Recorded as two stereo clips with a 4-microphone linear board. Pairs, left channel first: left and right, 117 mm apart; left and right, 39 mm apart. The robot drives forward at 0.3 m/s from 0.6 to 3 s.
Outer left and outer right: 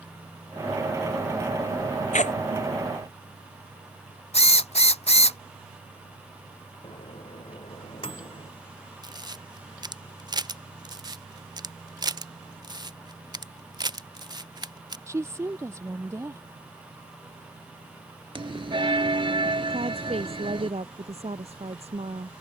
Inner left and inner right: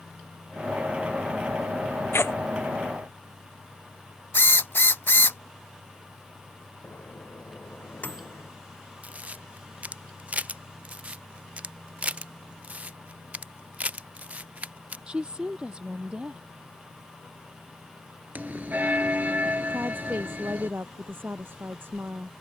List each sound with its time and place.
2.1 s tearing paper: 80° left
4.3 s a drill: 60° left (ahead or behind)
6.8 s a microwave: 45° left (ahead or behind)
9.0 s a camera shutter: 35° right (ahead or behind)
15.1 s a woman speaking: 25° right (ahead or behind)
18.4 s a bell: 45° right (ahead or behind)
19.7 s a woman speaking: 55° right (ahead or behind)